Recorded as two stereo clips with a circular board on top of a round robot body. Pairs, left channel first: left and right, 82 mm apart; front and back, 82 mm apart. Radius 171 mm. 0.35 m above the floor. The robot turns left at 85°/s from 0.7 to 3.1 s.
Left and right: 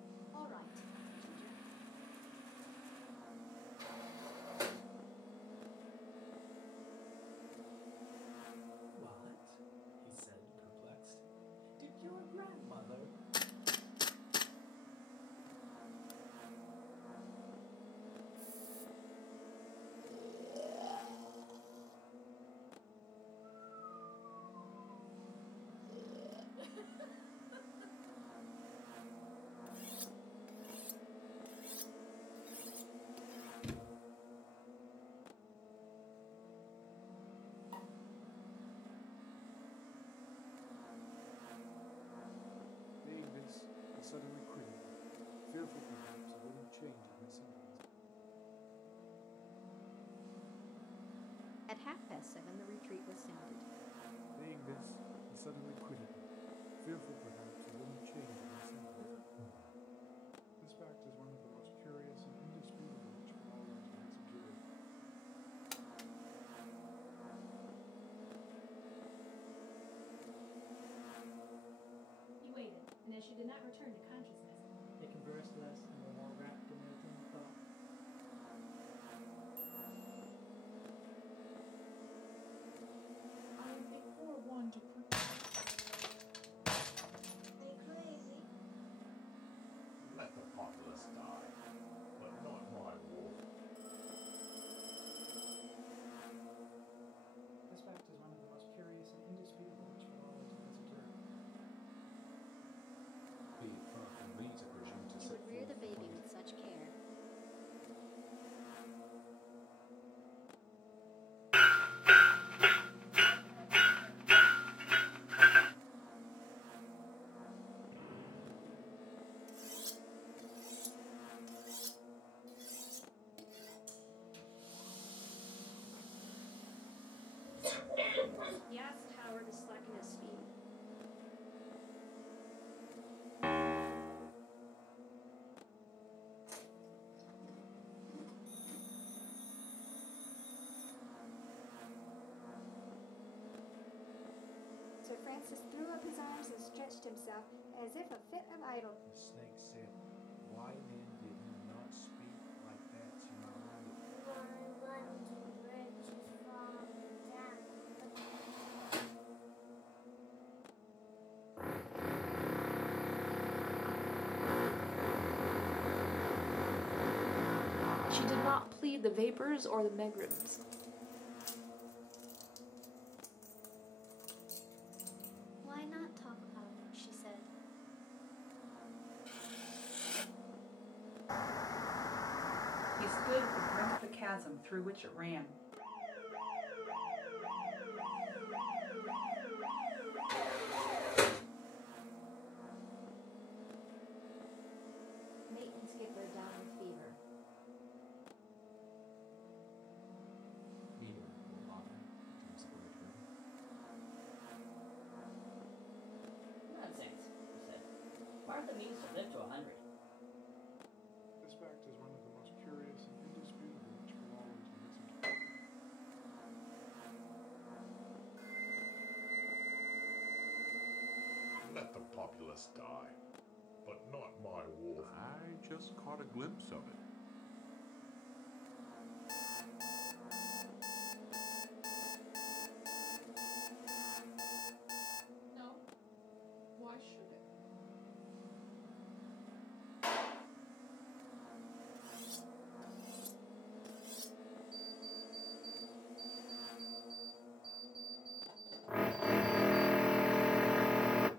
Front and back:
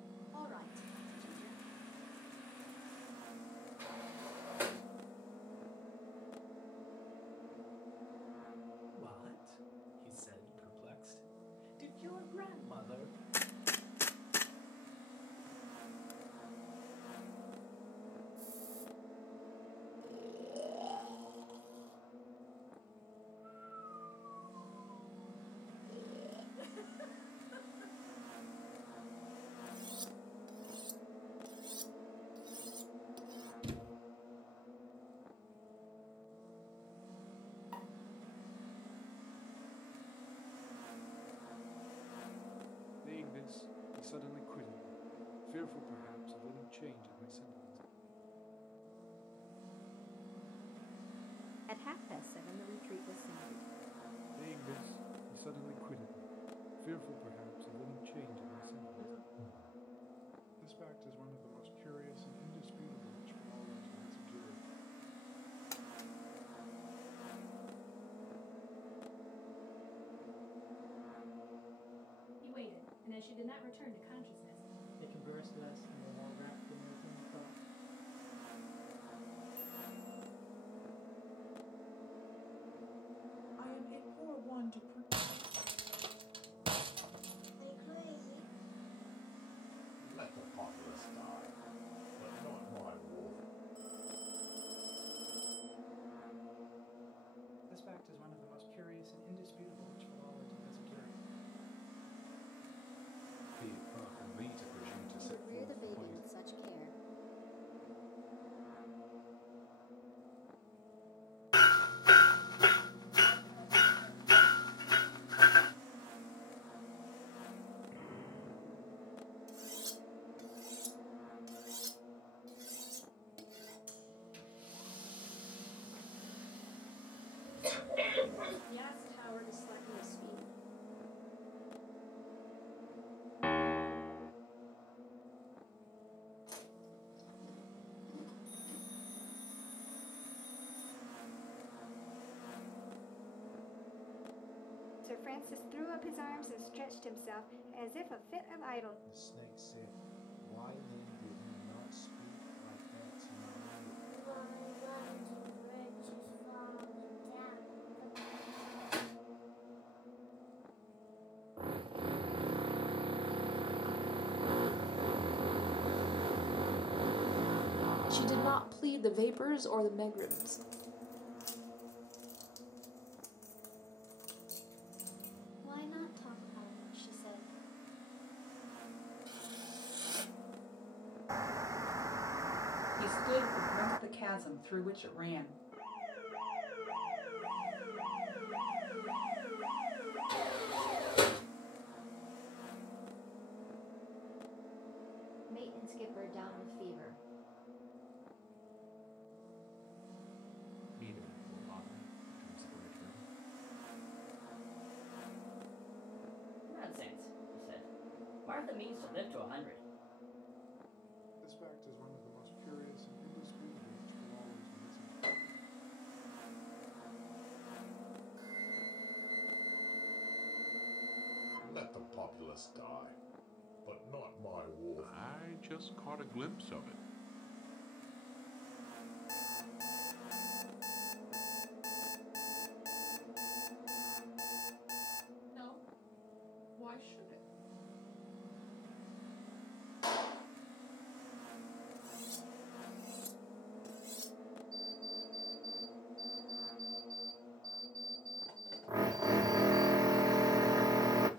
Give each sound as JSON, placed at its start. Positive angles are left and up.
{"t": 0.3, "sound": "a woman speaking", "azimuth_deg": 130, "distance_m": 3.5}
{"t": 3.8, "sound": "a sliding door", "azimuth_deg": -120, "distance_m": 2.5}
{"t": 8.9, "sound": "a man speaking", "azimuth_deg": -100, "distance_m": 3.0}
{"t": 13.3, "sound": "a gunshot", "azimuth_deg": 60, "distance_m": 0.6}
{"t": 18.4, "sound": "a hiss", "azimuth_deg": -135, "distance_m": 1.0}
{"t": 20.0, "sound": "snoring", "azimuth_deg": -120, "distance_m": 1.8}
{"t": 26.6, "sound": "a giggle", "azimuth_deg": -60, "distance_m": 1.4}
{"t": 29.7, "sound": "cutlery clinking", "azimuth_deg": -160, "distance_m": 0.9}
{"t": 33.6, "sound": "a thud", "azimuth_deg": -165, "distance_m": 1.3}
{"t": 37.7, "sound": "a pop", "azimuth_deg": -105, "distance_m": 1.9}
{"t": 43.0, "sound": "a man speaking", "azimuth_deg": 75, "distance_m": 1.3}
{"t": 51.7, "sound": "a woman speaking", "azimuth_deg": -165, "distance_m": 1.0}
{"t": 54.4, "sound": "a man speaking", "azimuth_deg": -125, "distance_m": 0.9}
{"t": 58.9, "sound": "breathing", "azimuth_deg": -70, "distance_m": 5.0}
{"t": 60.6, "sound": "a man speaking", "azimuth_deg": 110, "distance_m": 1.4}
{"t": 65.7, "sound": "crumpling", "azimuth_deg": 5, "distance_m": 1.3}
{"t": 72.4, "sound": "a woman speaking", "azimuth_deg": -70, "distance_m": 4.0}
{"t": 75.0, "sound": "a man speaking", "azimuth_deg": -50, "distance_m": 5.0}
{"t": 79.6, "sound": "a chime", "azimuth_deg": -75, "distance_m": 3.0}
{"t": 83.6, "sound": "a woman speaking", "azimuth_deg": -55, "distance_m": 2.5}
{"t": 85.1, "sound": "breaking glass", "azimuth_deg": 170, "distance_m": 0.6}
{"t": 87.6, "sound": "laughter", "azimuth_deg": -45, "distance_m": 3.5}
{"t": 90.0, "sound": "a man speaking", "azimuth_deg": -50, "distance_m": 4.0}
{"t": 93.8, "sound": "a phone ringing", "azimuth_deg": -75, "distance_m": 5.0}
{"t": 97.7, "sound": "a man speaking", "azimuth_deg": -90, "distance_m": 4.0}
{"t": 103.6, "sound": "a man speaking", "azimuth_deg": -75, "distance_m": 3.0}
{"t": 105.2, "sound": "a woman speaking", "azimuth_deg": -10, "distance_m": 1.2}
{"t": 111.5, "sound": "hammering", "azimuth_deg": -15, "distance_m": 0.5}
{"t": 117.9, "sound": "an explosion", "azimuth_deg": -55, "distance_m": 6.5}
{"t": 119.5, "sound": "cutlery clinking", "azimuth_deg": -135, "distance_m": 1.9}
{"t": 123.9, "sound": "breathing", "azimuth_deg": -110, "distance_m": 2.5}
{"t": 128.7, "sound": "a woman speaking", "azimuth_deg": 0, "distance_m": 1.7}
{"t": 133.4, "sound": "a piano", "azimuth_deg": -45, "distance_m": 0.8}
{"t": 136.5, "sound": "chewing", "azimuth_deg": -35, "distance_m": 5.0}
{"t": 138.5, "sound": "a bell", "azimuth_deg": 10, "distance_m": 2.0}
{"t": 145.0, "sound": "a woman speaking", "azimuth_deg": 70, "distance_m": 1.5}
{"t": 149.1, "sound": "a man speaking", "azimuth_deg": 20, "distance_m": 2.5}
{"t": 154.1, "sound": "singing", "azimuth_deg": 5, "distance_m": 3.5}
{"t": 158.2, "sound": "a sliding door", "azimuth_deg": -95, "distance_m": 4.5}
{"t": 161.6, "sound": "a drill", "azimuth_deg": -175, "distance_m": 0.5}
{"t": 168.1, "sound": "a woman speaking", "azimuth_deg": -20, "distance_m": 1.5}
{"t": 170.2, "sound": "keys jangling", "azimuth_deg": 45, "distance_m": 1.2}
{"t": 175.6, "sound": "a woman speaking", "azimuth_deg": 0, "distance_m": 2.5}
{"t": 179.3, "sound": "writing", "azimuth_deg": 165, "distance_m": 1.3}
{"t": 181.3, "sound": "a bird", "azimuth_deg": 130, "distance_m": 0.6}
{"t": 183.0, "sound": "a woman speaking", "azimuth_deg": -20, "distance_m": 4.0}
{"t": 185.7, "sound": "an alarm", "azimuth_deg": -60, "distance_m": 3.0}
{"t": 190.3, "sound": "a sliding door", "azimuth_deg": 5, "distance_m": 3.0}
{"t": 195.5, "sound": "a woman speaking", "azimuth_deg": -105, "distance_m": 2.0}
{"t": 201.0, "sound": "a man speaking", "azimuth_deg": -110, "distance_m": 2.0}
{"t": 206.7, "sound": "a man speaking", "azimuth_deg": -115, "distance_m": 2.5}
{"t": 211.4, "sound": "a man speaking", "azimuth_deg": 20, "distance_m": 2.0}
{"t": 215.2, "sound": "a piano", "azimuth_deg": -5, "distance_m": 4.5}
{"t": 218.4, "sound": "a flute", "azimuth_deg": -140, "distance_m": 1.1}
{"t": 221.6, "sound": "a man speaking", "azimuth_deg": 10, "distance_m": 3.0}
{"t": 225.0, "sound": "a man speaking", "azimuth_deg": -110, "distance_m": 1.2}
{"t": 229.3, "sound": "an alarm clock", "azimuth_deg": 50, "distance_m": 0.9}
{"t": 235.5, "sound": "a woman speaking", "azimuth_deg": -70, "distance_m": 3.0}
{"t": 240.0, "sound": "a clap", "azimuth_deg": 15, "distance_m": 2.0}
{"t": 241.9, "sound": "cutlery clinking", "azimuth_deg": -55, "distance_m": 6.0}
{"t": 244.7, "sound": "an alarm clock", "azimuth_deg": -80, "distance_m": 4.5}
{"t": 248.9, "sound": "a drill", "azimuth_deg": -165, "distance_m": 1.2}